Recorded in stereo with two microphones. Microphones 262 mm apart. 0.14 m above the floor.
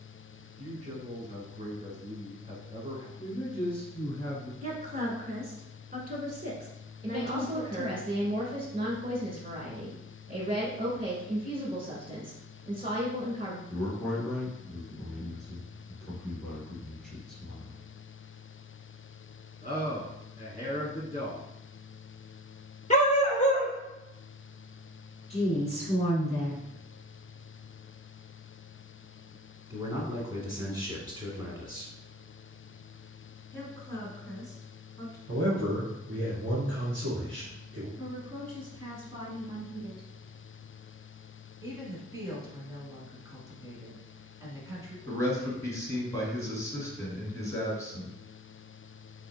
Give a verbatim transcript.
Few generals as brave as Lee have ever had. Images you have the Camp Cloud Crest, October sixth, It may also occur as the amorphous, non-poisonous variety, a red, opaque, infusible substance, insoluble in carbon. You were quite right, Luke Momenyusi, accompanied by a good-natured smile. Oh, the hair of the dog. Demons swarm there. They were not likely to send ships to Atlantis. Camp Cloud Crest. However, we had one consolation. It Her approaches passed by him unheeded. Even the fields were no longer cultivated, and the country... The rest would be seen by his assistant in his absence.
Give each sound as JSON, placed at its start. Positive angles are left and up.
{"t": 0.6, "sound": "a man speaking", "side_deg": -30, "distance_m": 1.4}
{"t": 3.2, "sound": "a man speaking", "side_deg": 20, "distance_m": 1.5}
{"t": 4.6, "sound": "a woman speaking", "side_deg": -35, "distance_m": 1.2}
{"t": 7.0, "sound": "a woman speaking", "side_deg": -35, "distance_m": 1.3}
{"t": 13.7, "sound": "a man speaking", "side_deg": 5, "distance_m": 1.6}
{"t": 19.6, "sound": "a man speaking", "side_deg": 25, "distance_m": 1.6}
{"t": 22.9, "sound": "a dog barking", "side_deg": 30, "distance_m": 0.8}
{"t": 25.3, "sound": "a woman speaking", "side_deg": 25, "distance_m": 1.2}
{"t": 29.7, "sound": "a man speaking", "side_deg": -15, "distance_m": 1.1}
{"t": 33.5, "sound": "a woman speaking", "side_deg": 10, "distance_m": 1.5}
{"t": 35.3, "sound": "a man speaking", "side_deg": -45, "distance_m": 2.0}
{"t": 38.0, "sound": "a woman speaking", "side_deg": -20, "distance_m": 1.2}
{"t": 41.6, "sound": "a woman speaking", "side_deg": -15, "distance_m": 1.1}
{"t": 45.1, "sound": "a man speaking", "side_deg": 10, "distance_m": 1.5}